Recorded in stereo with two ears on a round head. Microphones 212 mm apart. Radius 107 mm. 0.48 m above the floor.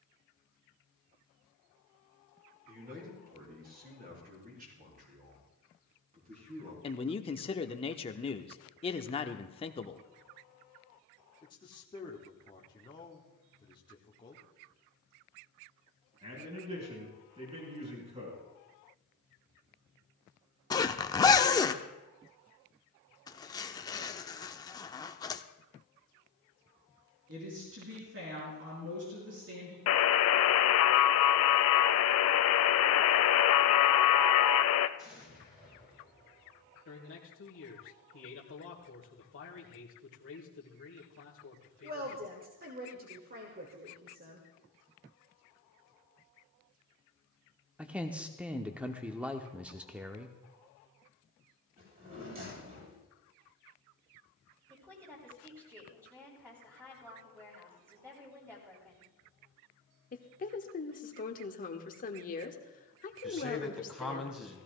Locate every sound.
2.7 s a man speaking: 45° right (ahead or behind), 7 m; by 6.7 s 30° right (ahead or behind), 4.5 m
6.8 s a man speaking: 25° left (ahead or behind), 0.7 m
11.4 s a man speaking: 20° left (ahead or behind), 1.2 m
16.2 s a man speaking: 25° right (ahead or behind), 5 m
20.7 s a zipper: 15° left (ahead or behind), 0.6 m
27.3 s a woman speaking: 55° right (ahead or behind), 5 m
29.9 s a buzzer: 70° left (ahead or behind), 0.6 m
35.0 s an explosion: 40° right (ahead or behind), 6.5 m
36.9 s a man speaking: 55° left (ahead or behind), 1.9 m
41.8 s a woman speaking: 40° right (ahead or behind), 1.6 m
47.8 s a man speaking: 5° right (ahead or behind), 0.7 m
51.8 s a drawer: 40° right (ahead or behind), 8 m
54.7 s a woman speaking: 10° right (ahead or behind), 2.5 m
60.1 s a woman speaking: 35° left (ahead or behind), 1.2 m
63.2 s a man speaking: centre (ahead or behind), 3 m